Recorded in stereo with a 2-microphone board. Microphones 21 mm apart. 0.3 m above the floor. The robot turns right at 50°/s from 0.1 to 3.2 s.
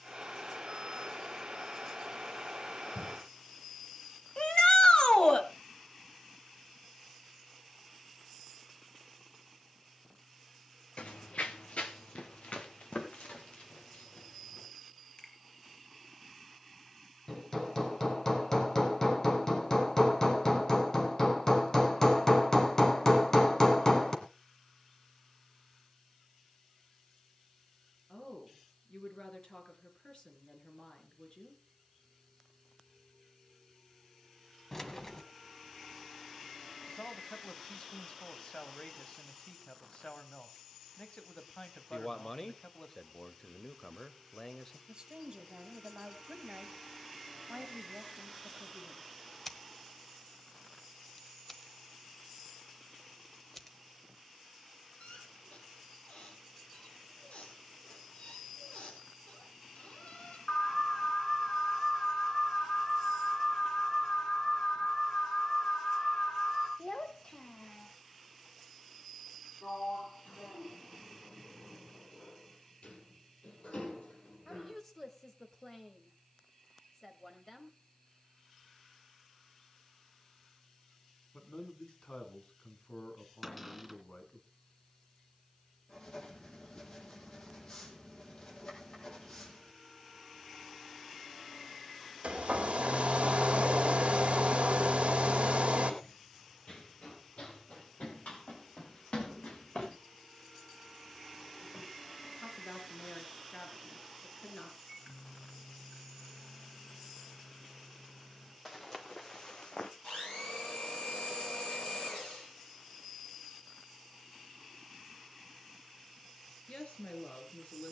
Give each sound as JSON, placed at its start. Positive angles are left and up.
{"t": 3.0, "sound": "a thud", "side_deg": 75, "distance_m": 6.5}
{"t": 4.4, "sound": "a shout", "side_deg": 45, "distance_m": 1.8}
{"t": 11.0, "sound": "running footsteps", "side_deg": 70, "distance_m": 0.7}
{"t": 15.2, "sound": "a finger snap", "side_deg": 45, "distance_m": 3.5}
{"t": 17.3, "sound": "hammering", "side_deg": 25, "distance_m": 1.9}
{"t": 28.1, "sound": "a woman speaking", "side_deg": 45, "distance_m": 4.0}
{"t": 34.7, "sound": "keys jangling", "side_deg": 20, "distance_m": 1.5}
{"t": 36.9, "sound": "a man speaking", "side_deg": 40, "distance_m": 1.4}
{"t": 41.9, "sound": "a man speaking", "side_deg": 15, "distance_m": 0.9}
{"t": 44.9, "sound": "a woman speaking", "side_deg": -45, "distance_m": 1.9}
{"t": 49.5, "sound": "scissors", "side_deg": 10, "distance_m": 1.2}
{"t": 55.0, "sound": "a squeak", "side_deg": 65, "distance_m": 3.5}
{"t": 60.5, "sound": "an alarm", "side_deg": 65, "distance_m": 5.5}
{"t": 66.8, "sound": "a child speaking", "side_deg": 30, "distance_m": 0.7}
{"t": 69.6, "sound": "a sliding door", "side_deg": 80, "distance_m": 4.0}
{"t": 74.5, "sound": "a woman speaking", "side_deg": 15, "distance_m": 1.4}
{"t": 81.3, "sound": "a man speaking", "side_deg": 55, "distance_m": 2.5}
{"t": 83.4, "sound": "a cupboard door", "side_deg": 0, "distance_m": 2.5}
{"t": 85.9, "sound": "writing", "side_deg": 50, "distance_m": 5.5}
{"t": 92.2, "sound": "a hair dryer", "side_deg": -70, "distance_m": 2.0}
{"t": 96.0, "sound": "running footsteps", "side_deg": 65, "distance_m": 6.0}
{"t": 99.3, "sound": "a drawer", "side_deg": 40, "distance_m": 7.0}
{"t": 102.4, "sound": "a woman speaking", "side_deg": 45, "distance_m": 4.0}
{"t": 104.9, "sound": "a microwave", "side_deg": 15, "distance_m": 3.5}
{"t": 108.7, "sound": "footsteps", "side_deg": 15, "distance_m": 1.9}
{"t": 110.0, "sound": "a blender", "side_deg": 60, "distance_m": 7.0}
{"t": 116.7, "sound": "a woman speaking", "side_deg": 75, "distance_m": 4.0}